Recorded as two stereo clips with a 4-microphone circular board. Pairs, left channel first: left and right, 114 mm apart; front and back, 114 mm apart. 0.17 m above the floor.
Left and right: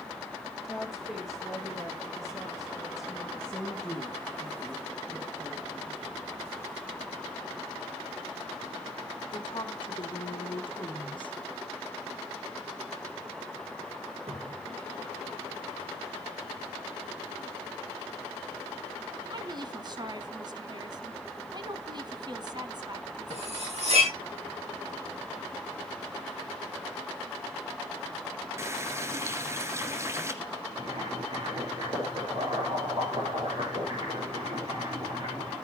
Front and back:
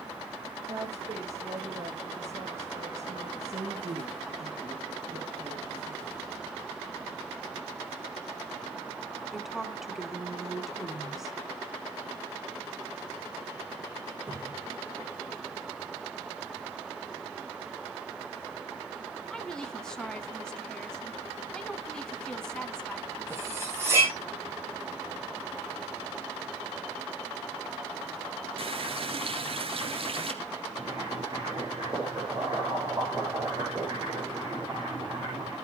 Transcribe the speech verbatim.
And talk to the window twins. I really feel sorry for Mister Harrison. I don't believe he feels satisfied with this.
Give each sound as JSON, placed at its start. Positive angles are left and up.
{"t": 0.6, "sound": "a woman speaking", "azimuth_deg": -170, "distance_m": 6.0}
{"t": 3.4, "sound": "a woman speaking", "azimuth_deg": 175, "distance_m": 4.0}
{"t": 9.3, "sound": "a woman speaking", "azimuth_deg": 95, "distance_m": 1.5}
{"t": 14.3, "sound": "a cupboard door", "azimuth_deg": -110, "distance_m": 5.0}
{"t": 19.3, "sound": "a woman speaking", "azimuth_deg": -80, "distance_m": 1.3}
{"t": 23.3, "sound": "cutlery clinking", "azimuth_deg": -115, "distance_m": 8.0}
{"t": 28.6, "sound": "a running tap", "azimuth_deg": -155, "distance_m": 1.8}
{"t": 30.8, "sound": "boiling", "azimuth_deg": -130, "distance_m": 6.0}